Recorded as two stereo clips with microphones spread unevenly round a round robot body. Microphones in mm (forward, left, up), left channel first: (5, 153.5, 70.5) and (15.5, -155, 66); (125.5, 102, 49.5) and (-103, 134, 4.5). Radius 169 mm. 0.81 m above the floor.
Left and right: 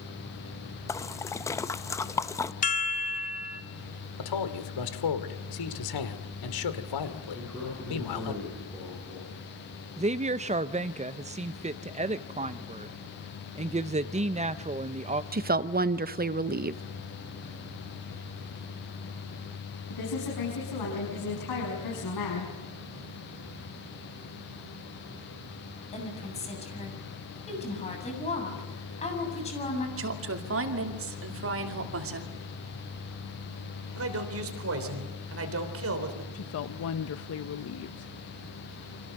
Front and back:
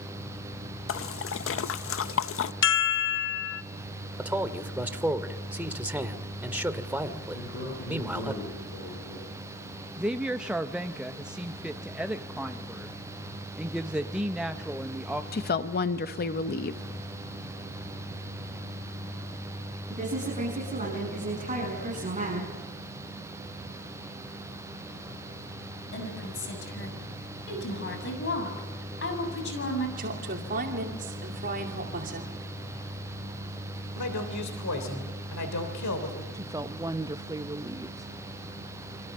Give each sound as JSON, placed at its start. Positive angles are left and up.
{"t": 0.9, "sound": "a splash", "azimuth_deg": 15, "distance_m": 0.7}
{"t": 2.6, "sound": "a chime", "azimuth_deg": 25, "distance_m": 0.8}
{"t": 4.2, "sound": "a man speaking", "azimuth_deg": 90, "distance_m": 2.5}
{"t": 7.3, "sound": "a man speaking", "azimuth_deg": 5, "distance_m": 9.5}
{"t": 10.0, "sound": "a woman speaking", "azimuth_deg": -130, "distance_m": 0.6}
{"t": 15.3, "sound": "a woman speaking", "azimuth_deg": -50, "distance_m": 0.8}
{"t": 19.9, "sound": "a woman speaking", "azimuth_deg": 115, "distance_m": 7.0}
{"t": 25.9, "sound": "a woman speaking", "azimuth_deg": 20, "distance_m": 7.5}
{"t": 30.0, "sound": "a woman speaking", "azimuth_deg": -135, "distance_m": 2.5}
{"t": 34.0, "sound": "a man speaking", "azimuth_deg": -45, "distance_m": 3.5}
{"t": 36.3, "sound": "a woman speaking", "azimuth_deg": 110, "distance_m": 0.8}